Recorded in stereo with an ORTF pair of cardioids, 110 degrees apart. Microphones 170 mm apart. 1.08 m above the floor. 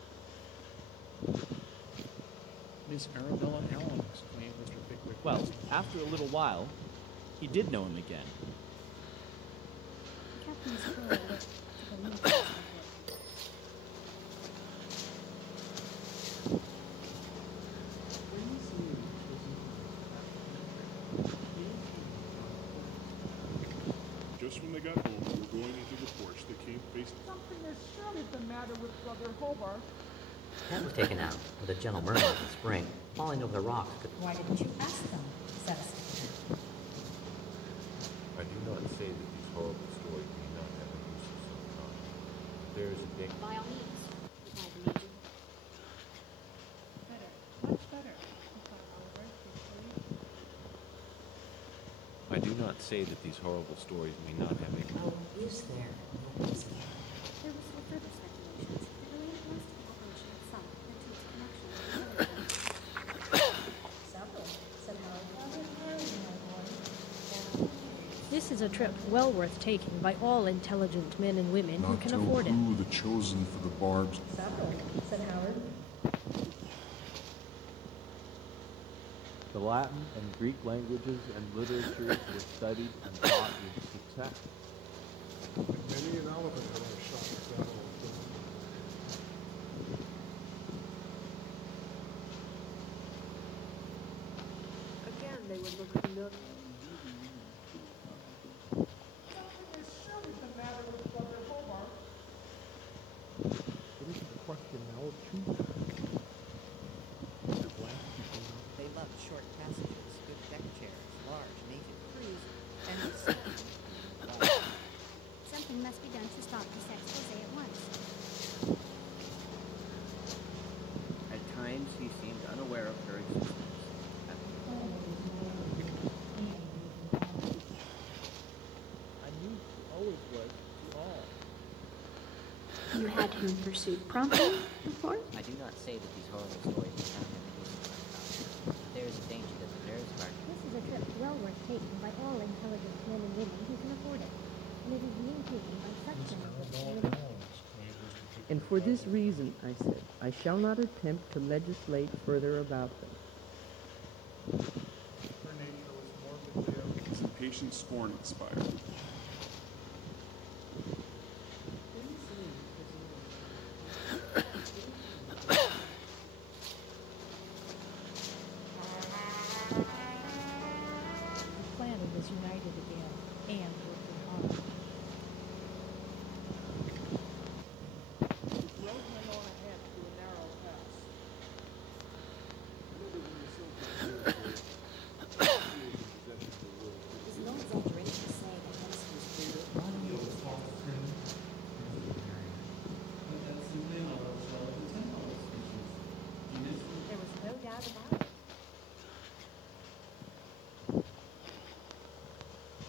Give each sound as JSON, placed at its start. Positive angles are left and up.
{"t": 2.9, "sound": "a man speaking", "azimuth_deg": 50, "distance_m": 1.8}
{"t": 5.2, "sound": "a man speaking", "azimuth_deg": -40, "distance_m": 0.6}
{"t": 10.3, "sound": "a woman speaking", "azimuth_deg": 50, "distance_m": 2.0}
{"t": 13.1, "sound": "a bell", "azimuth_deg": -40, "distance_m": 7.5}
{"t": 18.3, "sound": "a woman speaking", "azimuth_deg": 70, "distance_m": 3.0}
{"t": 24.4, "sound": "a man speaking", "azimuth_deg": -55, "distance_m": 1.9}
{"t": 27.2, "sound": "a woman speaking", "azimuth_deg": 5, "distance_m": 2.0}
{"t": 30.7, "sound": "a man speaking", "azimuth_deg": 5, "distance_m": 4.0}
{"t": 34.2, "sound": "a woman speaking", "azimuth_deg": 45, "distance_m": 7.5}
{"t": 38.4, "sound": "a man speaking", "azimuth_deg": -15, "distance_m": 3.5}
{"t": 43.4, "sound": "a woman speaking", "azimuth_deg": -10, "distance_m": 4.5}
{"t": 47.1, "sound": "a woman speaking", "azimuth_deg": -65, "distance_m": 2.5}
{"t": 52.3, "sound": "a man speaking", "azimuth_deg": 70, "distance_m": 0.8}
{"t": 55.0, "sound": "a woman speaking", "azimuth_deg": -65, "distance_m": 5.0}
{"t": 57.4, "sound": "a woman speaking", "azimuth_deg": 65, "distance_m": 3.0}
{"t": 62.5, "sound": "chewing", "azimuth_deg": -5, "distance_m": 0.7}
{"t": 64.0, "sound": "a woman speaking", "azimuth_deg": -20, "distance_m": 7.0}
{"t": 65.3, "sound": "a woman speaking", "azimuth_deg": -25, "distance_m": 6.0}
{"t": 68.3, "sound": "a woman speaking", "azimuth_deg": 65, "distance_m": 0.5}
{"t": 71.8, "sound": "a man speaking", "azimuth_deg": 40, "distance_m": 2.5}
{"t": 74.3, "sound": "a woman speaking", "azimuth_deg": -60, "distance_m": 5.5}
{"t": 79.5, "sound": "a man speaking", "azimuth_deg": -30, "distance_m": 0.7}
{"t": 85.7, "sound": "a man speaking", "azimuth_deg": -70, "distance_m": 3.0}
{"t": 95.0, "sound": "a woman speaking", "azimuth_deg": 5, "distance_m": 4.0}
{"t": 96.4, "sound": "a man speaking", "azimuth_deg": 20, "distance_m": 2.5}
{"t": 99.3, "sound": "a woman speaking", "azimuth_deg": 40, "distance_m": 5.5}
{"t": 104.0, "sound": "a man speaking", "azimuth_deg": -10, "distance_m": 1.0}
{"t": 108.8, "sound": "a man speaking", "azimuth_deg": -50, "distance_m": 1.0}
{"t": 115.5, "sound": "a woman speaking", "azimuth_deg": 60, "distance_m": 0.8}
{"t": 121.3, "sound": "a man speaking", "azimuth_deg": 10, "distance_m": 2.5}
{"t": 124.5, "sound": "a woman speaking", "azimuth_deg": -40, "distance_m": 10.0}
{"t": 129.2, "sound": "a man speaking", "azimuth_deg": -65, "distance_m": 0.9}
{"t": 132.9, "sound": "a woman speaking", "azimuth_deg": -5, "distance_m": 2.5}
{"t": 135.3, "sound": "a man speaking", "azimuth_deg": 5, "distance_m": 1.9}
{"t": 140.5, "sound": "a woman speaking", "azimuth_deg": -60, "distance_m": 1.5}
{"t": 146.1, "sound": "a man speaking", "azimuth_deg": 45, "distance_m": 7.5}
{"t": 148.5, "sound": "a woman speaking", "azimuth_deg": -50, "distance_m": 0.6}
{"t": 155.4, "sound": "a man speaking", "azimuth_deg": 15, "distance_m": 4.0}
{"t": 157.1, "sound": "a man speaking", "azimuth_deg": -55, "distance_m": 1.5}
{"t": 161.9, "sound": "a woman speaking", "azimuth_deg": 35, "distance_m": 3.0}
{"t": 168.7, "sound": "a trumpet", "azimuth_deg": -60, "distance_m": 9.0}
{"t": 171.6, "sound": "a woman speaking", "azimuth_deg": 45, "distance_m": 0.5}
{"t": 178.8, "sound": "a woman speaking", "azimuth_deg": -55, "distance_m": 2.0}
{"t": 182.9, "sound": "a man speaking", "azimuth_deg": -20, "distance_m": 3.0}
{"t": 187.2, "sound": "a woman speaking", "azimuth_deg": -70, "distance_m": 3.0}
{"t": 189.8, "sound": "a man speaking", "azimuth_deg": 0, "distance_m": 8.0}
{"t": 193.3, "sound": "a man speaking", "azimuth_deg": -50, "distance_m": 10.0}
{"t": 197.1, "sound": "a woman speaking", "azimuth_deg": 10, "distance_m": 5.5}